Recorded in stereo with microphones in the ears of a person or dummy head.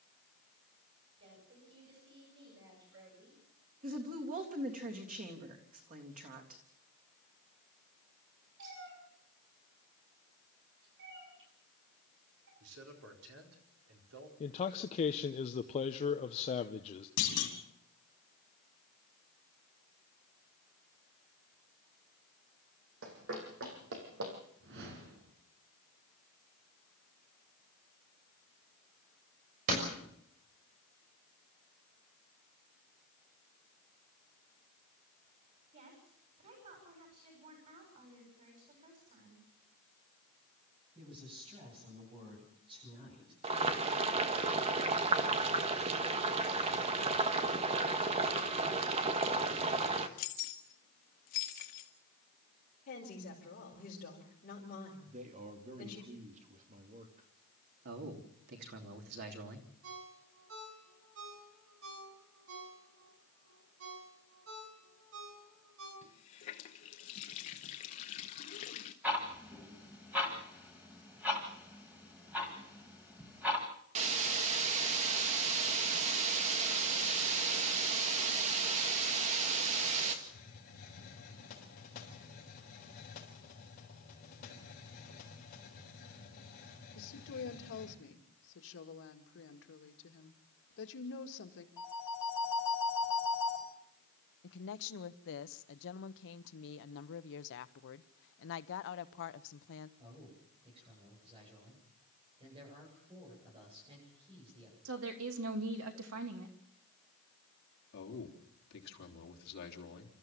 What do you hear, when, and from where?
1.2 s a woman speaking: 55° right (ahead or behind), 9.5 m; by 3.4 s 60° right (ahead or behind), 7.5 m
3.8 s a woman speaking: 45° right (ahead or behind), 3 m
8.6 s a cat meowing: 70° right (ahead or behind), 8.5 m
12.6 s a man speaking: 75° right (ahead or behind), 4 m
14.4 s a man speaking: 35° left (ahead or behind), 0.8 m
17.2 s a clunk: 70° left (ahead or behind), 4.5 m
23.0 s running footsteps: 70° right (ahead or behind), 5 m; by 24.3 s 65° right (ahead or behind), 4.5 m
24.6 s a whoosh: 60° right (ahead or behind), 3.5 m
29.7 s a door slam: 45° right (ahead or behind), 6.5 m
35.7 s a woman speaking: 45° right (ahead or behind), 7 m
41.0 s a woman speaking: 30° right (ahead or behind), 10 m
43.4 s boiling: 35° right (ahead or behind), 1.5 m
50.2 s keys jangling: 40° left (ahead or behind), 1.5 m
52.9 s a woman speaking: 50° left (ahead or behind), 5 m
55.0 s a man speaking: 40° right (ahead or behind), 3 m
57.9 s a man speaking: 55° right (ahead or behind), 3 m
59.8 s a ringtone: 75° right (ahead or behind), 6.5 m
66.0 s a running tap: 30° left (ahead or behind), 0.9 m
69.0 s ticking: 5° right (ahead or behind), 1.8 m
74.0 s a hiss: 40° right (ahead or behind), 2 m
80.2 s a hiss: 50° left (ahead or behind), 4.5 m
87.0 s a woman speaking: 70° left (ahead or behind), 1.9 m
91.8 s a phone ringing: 20° left (ahead or behind), 6 m
94.4 s a woman speaking: 65° left (ahead or behind), 1.0 m
100.0 s a man speaking: 30° right (ahead or behind), 9.5 m
104.8 s a woman speaking: 75° right (ahead or behind), 2.5 m
107.9 s a man speaking: 60° left (ahead or behind), 3.5 m